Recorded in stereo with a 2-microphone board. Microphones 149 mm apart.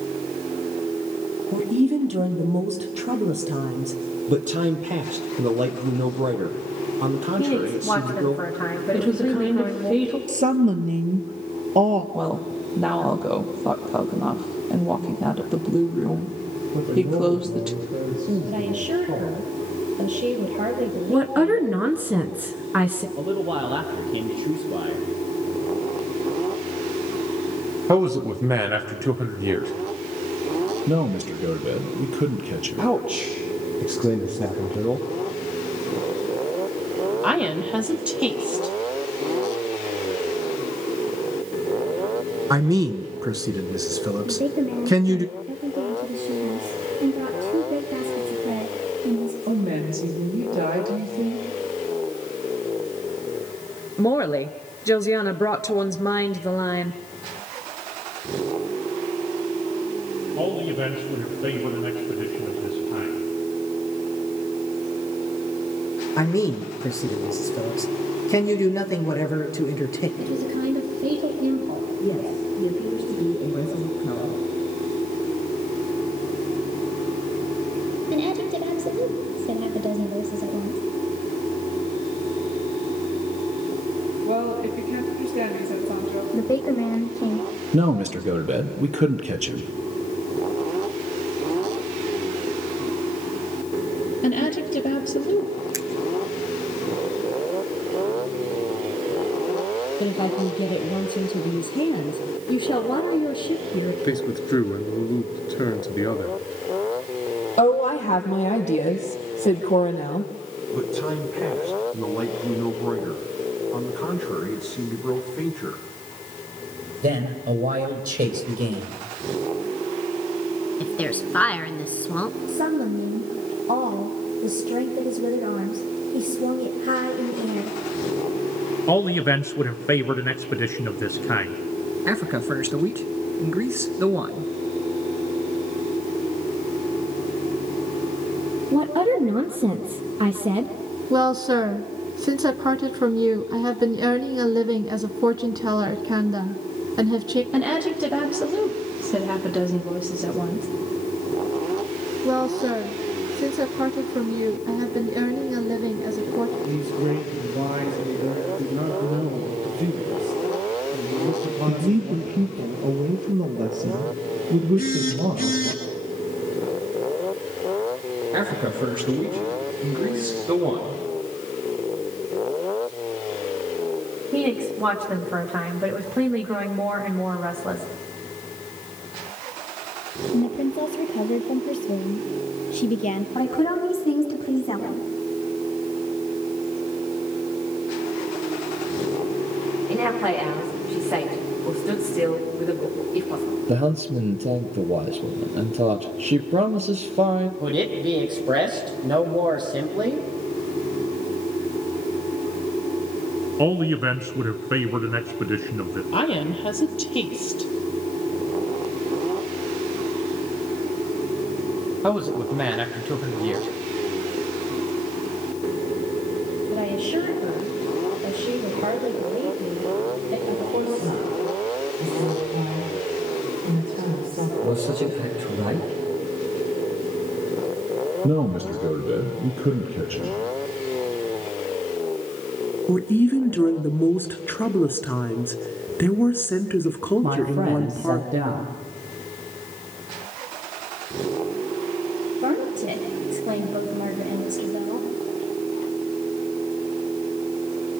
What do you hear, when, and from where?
1.5 s a woman speaking: 50° right (ahead or behind), 4.5 m
4.3 s a man speaking: 55° right (ahead or behind), 3 m
7.4 s a woman speaking: 15° left (ahead or behind), 8.5 m
8.9 s a woman speaking: 5° right (ahead or behind), 5.5 m
10.3 s a woman speaking: 55° right (ahead or behind), 1.8 m
12.1 s a woman speaking: 5° right (ahead or behind), 2.5 m
16.7 s a man speaking: 60° right (ahead or behind), 5.5 m
18.5 s a woman speaking: 60° right (ahead or behind), 3.5 m
21.1 s a woman speaking: 10° right (ahead or behind), 1.9 m
23.2 s a man speaking: 35° right (ahead or behind), 2.5 m
27.9 s a man speaking: 20° right (ahead or behind), 2.5 m
30.9 s a man speaking: 55° right (ahead or behind), 2.5 m
32.8 s a man speaking: 10° right (ahead or behind), 3 m
37.2 s a woman speaking: 10° right (ahead or behind), 3 m
42.5 s a man speaking: 25° right (ahead or behind), 1.4 m
44.2 s a woman speaking: 55° right (ahead or behind), 2.5 m
49.5 s a woman speaking: 75° right (ahead or behind), 7 m
54.0 s a woman speaking: 20° left (ahead or behind), 1.5 m
60.4 s a man speaking: 35° right (ahead or behind), 5 m
66.2 s a man speaking: 20° left (ahead or behind), 2.5 m
70.2 s a woman speaking: 75° right (ahead or behind), 4.5 m
72.0 s a woman speaking: 25° left (ahead or behind), 8 m
78.1 s a woman speaking: 45° right (ahead or behind), 2.5 m
84.2 s a woman speaking: 70° right (ahead or behind), 8.5 m
86.3 s a woman speaking: 25° left (ahead or behind), 2 m
87.7 s a man speaking: 50° right (ahead or behind), 2.5 m
94.2 s a woman speaking: 65° left (ahead or behind), 4 m
95.7 s a finger snap: 20° right (ahead or behind), 0.9 m
100.0 s a woman speaking: 30° left (ahead or behind), 2 m
104.0 s a man speaking: 30° left (ahead or behind), 1.4 m
107.6 s a woman speaking: 50° left (ahead or behind), 4 m
110.7 s a man speaking: centre (ahead or behind), 7.5 m
117.0 s a man speaking: 70° right (ahead or behind), 5.5 m
120.8 s a woman speaking: 10° left (ahead or behind), 1.0 m
122.5 s a woman speaking: 65° right (ahead or behind), 4 m
128.9 s a man speaking: 20° left (ahead or behind), 1.4 m
132.1 s a man speaking: 15° right (ahead or behind), 1.2 m
138.7 s a woman speaking: 40° right (ahead or behind), 1.6 m
141.1 s a woman speaking: 25° right (ahead or behind), 1.1 m
147.5 s a woman speaking: 10° right (ahead or behind), 4.5 m
152.2 s a woman speaking: 25° right (ahead or behind), 1.5 m
156.7 s a man speaking: 50° right (ahead or behind), 9.5 m
161.7 s a man speaking: 60° right (ahead or behind), 3 m
164.8 s a phone buzzing: 80° left, 3.5 m
168.3 s a man speaking: 35° right (ahead or behind), 6.5 m
174.3 s a woman speaking: 15° right (ahead or behind), 6 m
180.3 s a woman speaking: 60° left (ahead or behind), 2.5 m
183.3 s a woman speaking: 35° left (ahead or behind), 6.5 m
189.9 s a woman speaking: 20° right (ahead or behind), 9.5 m
193.7 s a man speaking: 50° right (ahead or behind), 1.8 m
197.6 s a man speaking: 30° right (ahead or behind), 5.5 m
203.6 s a man speaking: 20° right (ahead or behind), 1.2 m
206.1 s a woman speaking: 40° left (ahead or behind), 3 m
212.0 s a man speaking: 10° right (ahead or behind), 3 m
216.7 s a woman speaking: 55° right (ahead or behind), 7.5 m
220.5 s a woman speaking: 85° right, 8.5 m
224.6 s a man speaking: 35° right (ahead or behind), 9.5 m
228.2 s a man speaking: 45° right (ahead or behind), 3 m
232.9 s a woman speaking: 15° left (ahead or behind), 1.7 m
237.2 s a man speaking: 55° right (ahead or behind), 6 m
242.4 s a woman speaking: 55° right (ahead or behind), 6 m